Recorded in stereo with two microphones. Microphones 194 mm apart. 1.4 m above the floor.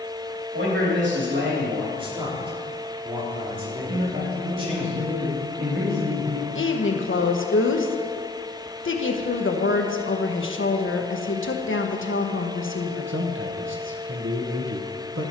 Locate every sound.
0.5 s a man speaking: 65° right (ahead or behind), 3 m
1.9 s a man speaking: 25° right (ahead or behind), 3 m
3.9 s a man speaking: 85° right, 3 m
6.5 s a woman speaking: 85° left, 1.0 m
13.1 s a man speaking: 80° right, 0.9 m